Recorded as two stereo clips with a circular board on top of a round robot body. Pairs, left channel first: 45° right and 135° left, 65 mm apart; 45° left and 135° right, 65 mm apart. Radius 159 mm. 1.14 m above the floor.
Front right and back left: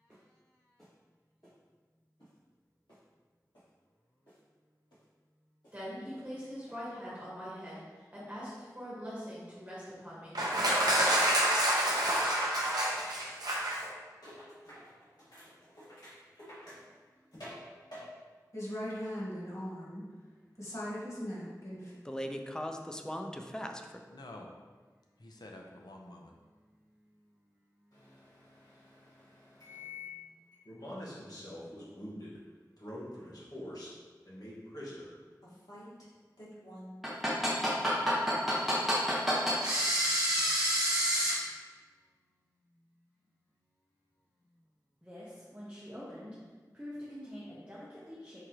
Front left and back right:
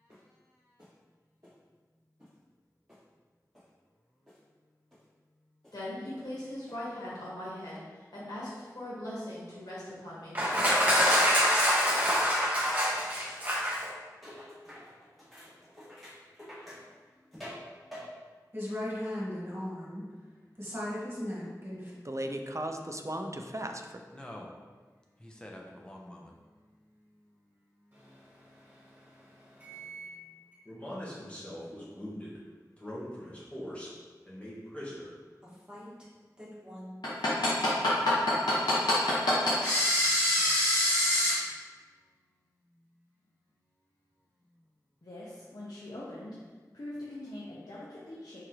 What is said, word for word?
Then he placed his right hand on my head and asked for a blessing to rest upon me. His right hand and arm, the side of his neck, and... The lady caused the swan to fast for... No, he said after a long moment. Romanus himself was wounded, thrown from his horse, and made prisoner. A fight that won. This, when she opened, proved to contain a delicately shaped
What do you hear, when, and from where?
0.1 s footsteps: 165° right, 1.3 m; by 6.7 s 35° right, 3 m
5.7 s a woman speaking: 65° left, 1.8 m
10.3 s crushing: 160° left, 0.5 m
14.2 s a rattle: 45° right, 2.0 m
18.5 s a woman speaking: 85° right, 1.6 m
22.1 s a man speaking: 120° right, 0.5 m
24.1 s a man speaking: 30° right, 0.5 m
27.9 s a microwave: 75° right, 1.7 m
30.6 s a man speaking: 25° right, 1.5 m
35.4 s a woman speaking: 60° right, 1.6 m
37.0 s hammering: 45° left, 0.5 m
39.6 s a camera shutter: 100° left, 1.0 m
45.0 s a woman speaking: 65° left, 0.8 m